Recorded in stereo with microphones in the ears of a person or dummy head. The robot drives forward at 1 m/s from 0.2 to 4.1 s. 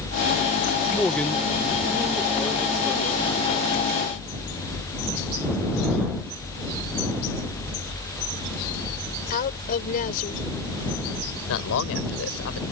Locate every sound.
0.9 s a man speaking: centre (ahead or behind)
9.3 s a woman speaking: 45° left (ahead or behind)
11.5 s a man speaking: 80° left